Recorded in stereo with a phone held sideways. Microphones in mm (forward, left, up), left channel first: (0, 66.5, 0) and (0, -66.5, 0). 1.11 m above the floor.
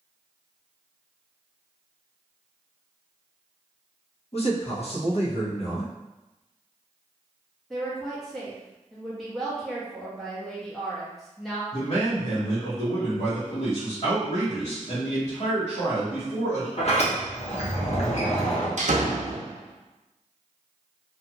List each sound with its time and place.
4.3 s a man speaking: 50° left (ahead or behind), 0.8 m
7.7 s a woman speaking: centre (ahead or behind), 0.8 m
11.7 s a man speaking: 55° left (ahead or behind), 1.2 m
16.8 s a sliding door: 55° left (ahead or behind), 0.9 m
18.8 s a door slam: 65° right (ahead or behind), 0.6 m